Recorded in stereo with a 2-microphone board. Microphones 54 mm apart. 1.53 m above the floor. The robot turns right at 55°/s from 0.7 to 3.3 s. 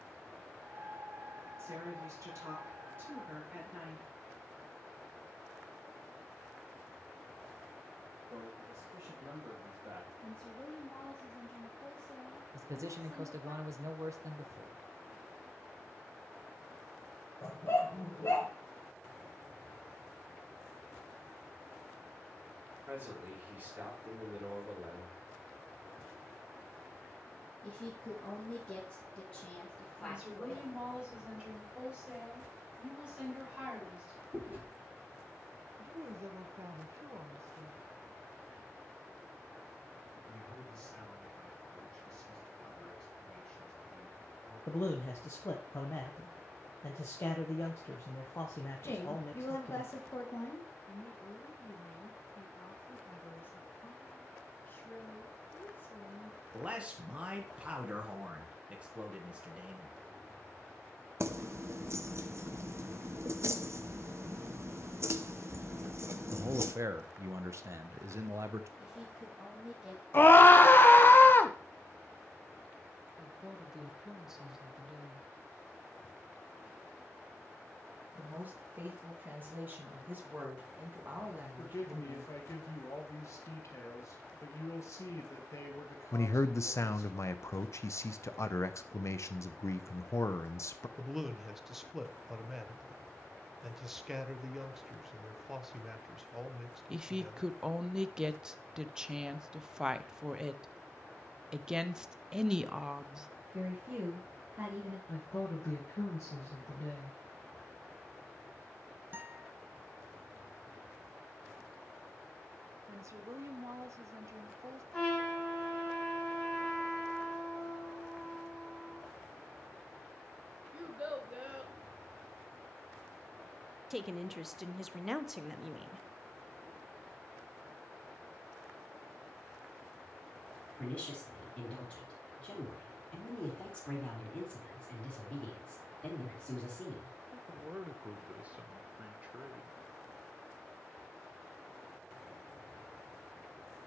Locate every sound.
1.6 s a woman speaking: 115° right, 5 m; by 4.1 s 25° right, 5 m
8.3 s a man speaking: 45° right (ahead or behind), 2 m
10.2 s a woman speaking: 20° left (ahead or behind), 1.3 m
12.5 s a man speaking: 70° right (ahead or behind), 1.0 m
17.4 s a dog barking: 60° left (ahead or behind), 2 m
22.9 s a man speaking: 35° right (ahead or behind), 4.5 m
27.6 s a woman speaking: 20° left (ahead or behind), 3 m
30.0 s a woman speaking: 20° right (ahead or behind), 5.5 m
34.3 s chewing: 35° right (ahead or behind), 5.5 m
35.8 s a woman speaking: 65° right (ahead or behind), 1.5 m
40.2 s a man speaking: 5° left (ahead or behind), 5.5 m
44.7 s a man speaking: 55° left (ahead or behind), 1.1 m
48.8 s a woman speaking: 50° left (ahead or behind), 2 m
50.9 s a woman speaking: 40° left (ahead or behind), 1.6 m
56.5 s a man speaking: 25° right (ahead or behind), 1.2 m
61.2 s keys jangling: 55° right (ahead or behind), 0.6 m
66.3 s a man speaking: 60° right (ahead or behind), 0.7 m
68.8 s a woman speaking: 15° right (ahead or behind), 2.5 m
70.1 s a scream: 40° left (ahead or behind), 0.9 m
73.2 s a woman speaking: 10° right (ahead or behind), 1.5 m
78.2 s a woman speaking: 35° right (ahead or behind), 2 m
81.6 s a man speaking: 70° left (ahead or behind), 1.9 m
86.1 s a man speaking: 65° left (ahead or behind), 0.7 m
91.0 s a man speaking: 10° right (ahead or behind), 0.9 m
96.9 s a woman speaking: 15° right (ahead or behind), 0.5 m
103.5 s a woman speaking: 35° right (ahead or behind), 1.4 m
105.1 s a woman speaking: 60° left (ahead or behind), 1.8 m
109.1 s a guitar: 35° right (ahead or behind), 0.7 m
112.9 s a woman speaking: 65° right (ahead or behind), 0.8 m
114.9 s a trumpet: 10° left (ahead or behind), 3.5 m
120.7 s a child speaking: 25° right (ahead or behind), 1.0 m
123.9 s a woman speaking: 5° right (ahead or behind), 0.7 m
130.8 s a woman speaking: 25° left (ahead or behind), 3.5 m
137.3 s a man speaking: 25° right (ahead or behind), 0.8 m